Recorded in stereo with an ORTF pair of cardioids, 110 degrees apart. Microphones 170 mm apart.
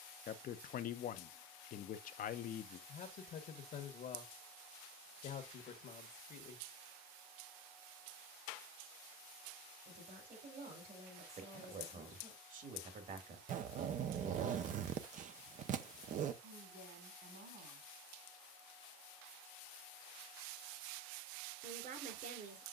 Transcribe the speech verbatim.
chapter twenty-one, in which I lead you. Perhaps a touch of the sun as well. The housekeeper smiled sweetly. It did not take him long to learn that Snow was at home. She would have her back up. Who then am I? I'm glad my family is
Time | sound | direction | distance
0.3 | a man speaking | 55° left | 0.8 m
2.9 | a man speaking | 60° left | 1.4 m
9.8 | a woman speaking | 65° right | 4 m
11.3 | a man speaking | 50° right | 2 m
13.5 | a zipper | 50° right | 0.9 m
16.4 | a woman speaking | 65° right | 5 m
21.6 | a woman speaking | 55° right | 3.5 m